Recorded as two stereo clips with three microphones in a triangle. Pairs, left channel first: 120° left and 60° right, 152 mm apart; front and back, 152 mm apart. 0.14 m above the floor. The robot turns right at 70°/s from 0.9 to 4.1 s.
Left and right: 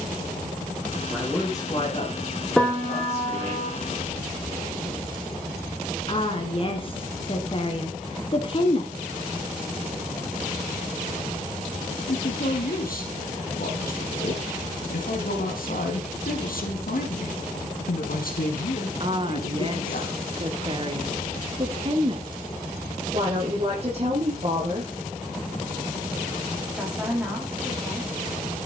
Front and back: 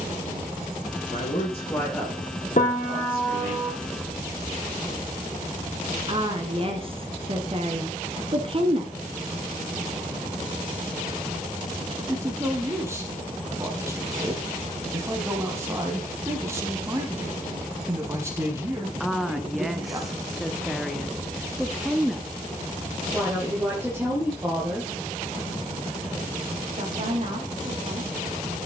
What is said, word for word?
My words fly up, thoughts remain. Ah, yes, said Faria, the penknife. And to no use, thought Teacher. If I go outside, they will soon find me. And if I stay here... Ah, yes, said Faria, the penknife. Why don't you like to tell me, Father? Don't tell him now,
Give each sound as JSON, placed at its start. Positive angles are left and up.
{"t": 1.1, "sound": "a man speaking", "azimuth_deg": 20, "distance_m": 7.5}
{"t": 2.6, "sound": "a piano", "azimuth_deg": 30, "distance_m": 3.5}
{"t": 6.1, "sound": "a woman speaking", "azimuth_deg": 150, "distance_m": 2.0}
{"t": 12.1, "sound": "a man speaking", "azimuth_deg": 110, "distance_m": 3.5}
{"t": 19.0, "sound": "a woman speaking", "azimuth_deg": -90, "distance_m": 1.7}
{"t": 23.1, "sound": "a woman speaking", "azimuth_deg": -105, "distance_m": 5.5}
{"t": 26.8, "sound": "a woman speaking", "azimuth_deg": -140, "distance_m": 6.5}